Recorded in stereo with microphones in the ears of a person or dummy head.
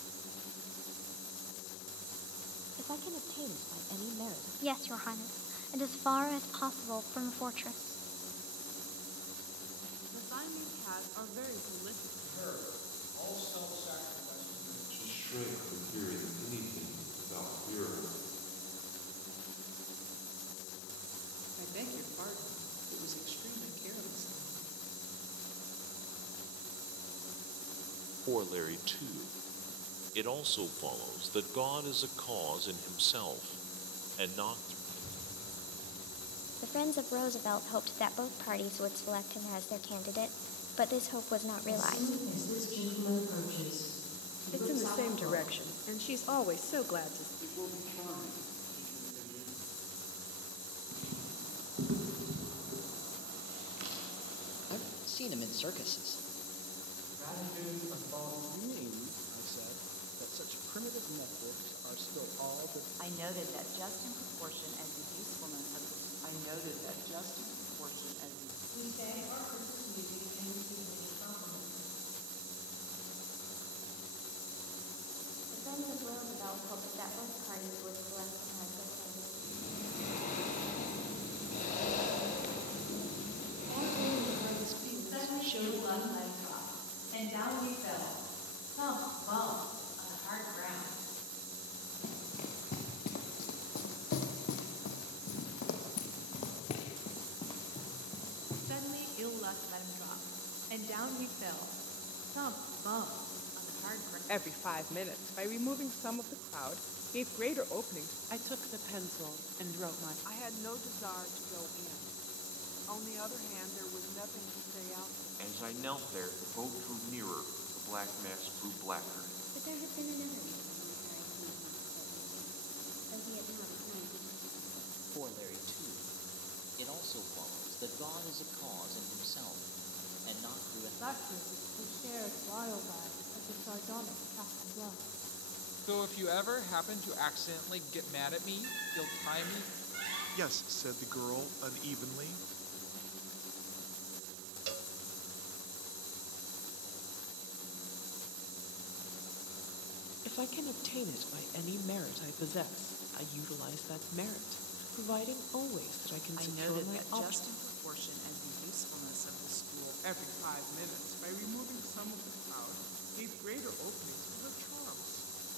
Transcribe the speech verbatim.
If I can obtain it by any merit... Yes, Your Highness, and as far as possible from the fortress. The Siamese cats are very delicious. Her, all self-sacrificing. She shrank from hearing anything about Vera. I beg your pardon. It was extremely careless. For Larry, too, it also follows that God is a cause in himself, and not... The friends of Roosevelt hoped that both parties would select him as their candidate, but this hope was not realized. As this gentleman approaches, it's in the same direction, and she's always so glad to see. It will be trying. I've seen him in circuses. Gratitude and thought. You mean, I said, that such primitive networks are still all that... I noted that just in proportion as the usefulness of the... I noted that just in proportion as the... We say our Christmas meeting and receive many compliments. The friends of Roosevelt hoped that both parties would select him as their candidate. After the hardest people suddenly showed one leg top, and down we fell. Thump, bump, on the hard ground. Suddenly, ill luck let him drop, and down we fell. Thump, bump, on the hard ground. Every five minutes, by removing some of the crowd, gave greater openings. I took the pencil and wrote my... I had no desire to go in. On the other hand, there was nothing to stay out there. As I knelt there, the boat drew nearer. The black mass grew blacker. But there had been another reason why Harry came not planned. For Larry, too, it also follows that God is a cause in himself, and not through a... Blackbeard who shared wild eyes as a sardonic Captain Blood. So if you ever happen to accidentally get mad at me, you'll tie me? Yes, said the girl unevenly. If I can obtain it by any merit I possess, I utilize that merit, providing always that I can I secure my object. I noted that just in proportion as the usefulness of the school every five minutes, by removing some of the crowd, gave greater openings to her charms.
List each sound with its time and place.
2.8 s a woman speaking: 20° right (ahead or behind), 1.0 m
4.6 s a woman speaking: 5° right (ahead or behind), 0.5 m
10.1 s a woman speaking: 70° right (ahead or behind), 1.8 m
12.2 s a man speaking: 70° left (ahead or behind), 9 m
14.9 s a man speaking: 40° left (ahead or behind), 5.5 m
21.6 s a woman speaking: 65° right (ahead or behind), 4 m
28.3 s a man speaking: 45° right (ahead or behind), 0.6 m
34.9 s a child speaking: 30° right (ahead or behind), 4.5 m
36.6 s a woman speaking: 50° left (ahead or behind), 0.8 m
41.7 s a woman speaking: 80° left, 6.5 m
44.5 s a woman speaking: 40° left (ahead or behind), 1.0 m
47.4 s a man speaking: 15° left (ahead or behind), 4.5 m
50.9 s footsteps: 45° right (ahead or behind), 3 m; by 54.8 s 50° right (ahead or behind), 7 m
54.7 s a man speaking: 30° left (ahead or behind), 1.7 m
57.1 s a man speaking: 15° right (ahead or behind), 9 m
58.5 s a man speaking: 70° right (ahead or behind), 1.2 m
63.0 s a woman speaking: 10° right (ahead or behind), 2 m
66.2 s a woman speaking: 20° right (ahead or behind), 3 m
68.7 s a woman speaking: 55° left (ahead or behind), 7 m
75.5 s a woman speaking: 15° right (ahead or behind), 5 m
79.4 s breathing: 45° left (ahead or behind), 6 m
83.7 s a woman speaking: 50° right (ahead or behind), 5 m
85.1 s a woman speaking: 70° left (ahead or behind), 8.5 m
92.0 s running footsteps: 45° left (ahead or behind), 4 m; by 98.6 s 15° left (ahead or behind), 4 m
98.7 s a woman speaking: 50° right (ahead or behind), 2.5 m
104.3 s a woman speaking: 10° left (ahead or behind), 0.7 m
108.3 s a woman speaking: 15° right (ahead or behind), 1.5 m
110.2 s a woman speaking: 10° left (ahead or behind), 0.9 m
115.4 s a man speaking: 10° right (ahead or behind), 2.5 m
119.5 s a woman speaking: 55° right (ahead or behind), 3 m
125.2 s a man speaking: 25° right (ahead or behind), 2 m
131.0 s a woman speaking: 5° right (ahead or behind), 2 m
135.9 s a woman speaking: 75° left (ahead or behind), 1.0 m
138.6 s a squeak: 80° right, 6 m
140.3 s a man speaking: 70° right (ahead or behind), 0.6 m
144.7 s a cowbell: 80° right, 0.8 m
150.2 s a woman speaking: 65° left (ahead or behind), 1.1 m
156.4 s a woman speaking: 75° right (ahead or behind), 1.3 m
160.0 s a woman speaking: 70° right (ahead or behind), 1.3 m